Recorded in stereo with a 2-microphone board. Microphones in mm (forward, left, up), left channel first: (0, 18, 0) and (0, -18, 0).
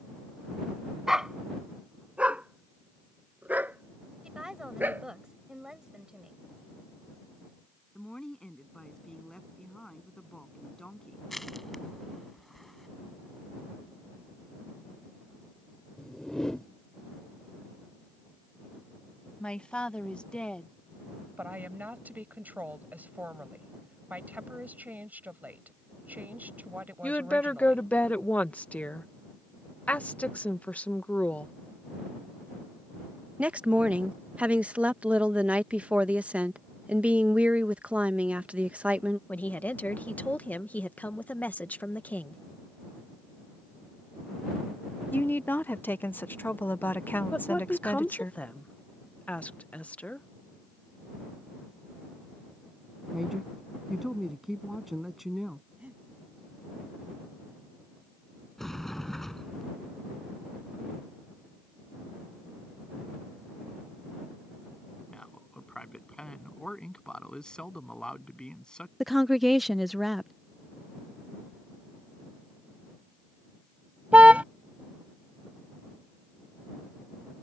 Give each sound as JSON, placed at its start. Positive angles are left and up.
{"t": 1.1, "sound": "a dog barking", "side_deg": -15}
{"t": 4.2, "sound": "a woman speaking", "side_deg": -25}
{"t": 8.0, "sound": "a woman speaking", "side_deg": 20}
{"t": 11.3, "sound": "crushing", "side_deg": 5}
{"t": 16.0, "sound": "a whoosh", "side_deg": 15}
{"t": 19.4, "sound": "a man speaking", "side_deg": 30}
{"t": 21.4, "sound": "a woman speaking", "side_deg": -55}
{"t": 27.0, "sound": "a woman speaking", "side_deg": 45}
{"t": 33.4, "sound": "a woman speaking", "side_deg": -40}
{"t": 39.3, "sound": "a woman speaking", "side_deg": 55}
{"t": 45.1, "sound": "a woman speaking", "side_deg": 70}
{"t": 47.3, "sound": "a woman speaking", "side_deg": 45}
{"t": 53.1, "sound": "a man speaking", "side_deg": -5}
{"t": 55.8, "sound": "breathing", "side_deg": -45}
{"t": 58.6, "sound": "a sliding door", "side_deg": 5}
{"t": 65.1, "sound": "a man speaking", "side_deg": 20}
{"t": 69.0, "sound": "a woman speaking", "side_deg": 0}
{"t": 74.1, "sound": "a car horn", "side_deg": -40}